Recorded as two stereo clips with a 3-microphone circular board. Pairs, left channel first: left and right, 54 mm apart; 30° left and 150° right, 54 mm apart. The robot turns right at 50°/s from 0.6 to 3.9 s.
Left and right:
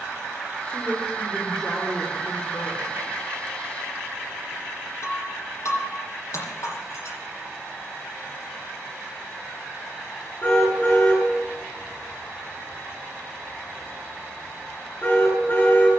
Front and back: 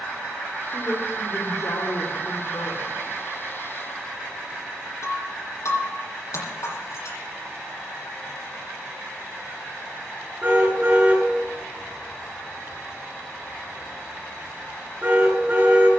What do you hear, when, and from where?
0.7 s a woman speaking: 40° right, 3.5 m; by 3.0 s 75° left, 3.5 m
5.0 s breaking glass: 60° left, 9.5 m
10.4 s a car horn: 150° left, 7.5 m